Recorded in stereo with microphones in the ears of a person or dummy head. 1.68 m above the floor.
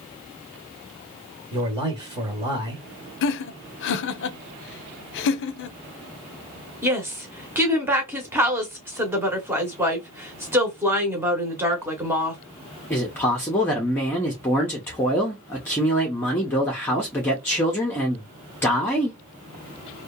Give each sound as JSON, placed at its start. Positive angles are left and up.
{"t": 1.5, "sound": "a man speaking", "side_deg": -20, "distance_m": 0.9}
{"t": 3.2, "sound": "laughter", "side_deg": 60, "distance_m": 0.6}
{"t": 6.8, "sound": "a woman speaking", "side_deg": -5, "distance_m": 0.9}
{"t": 12.9, "sound": "a man speaking", "side_deg": 10, "distance_m": 0.6}